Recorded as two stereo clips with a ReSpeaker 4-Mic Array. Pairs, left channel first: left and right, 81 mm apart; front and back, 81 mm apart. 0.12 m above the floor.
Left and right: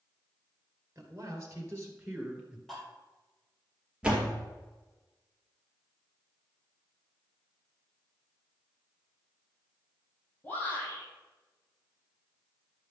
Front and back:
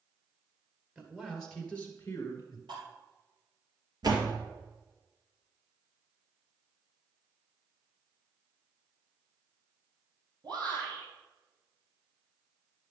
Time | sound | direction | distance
0.9 | a man speaking | 125° right | 2 m
2.7 | cutlery clinking | straight behind | 3 m
4.0 | a door slam | 165° right | 2.0 m
10.4 | a shout | 150° left | 5 m